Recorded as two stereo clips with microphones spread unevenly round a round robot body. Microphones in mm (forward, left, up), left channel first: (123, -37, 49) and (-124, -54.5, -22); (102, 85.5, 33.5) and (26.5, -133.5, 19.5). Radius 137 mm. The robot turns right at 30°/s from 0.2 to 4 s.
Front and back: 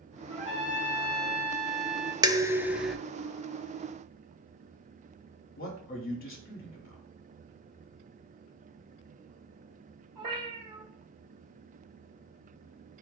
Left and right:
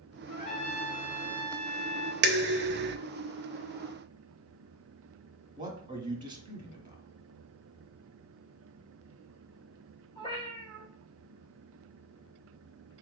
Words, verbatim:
What are you disputing about?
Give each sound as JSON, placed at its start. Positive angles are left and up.
{"t": 0.3, "sound": "a trumpet", "azimuth_deg": 100, "distance_m": 2.5}
{"t": 2.2, "sound": "dishes clattering", "azimuth_deg": -125, "distance_m": 0.5}
{"t": 5.6, "sound": "a man speaking", "azimuth_deg": -55, "distance_m": 1.5}
{"t": 10.2, "sound": "a cat meowing", "azimuth_deg": 175, "distance_m": 1.9}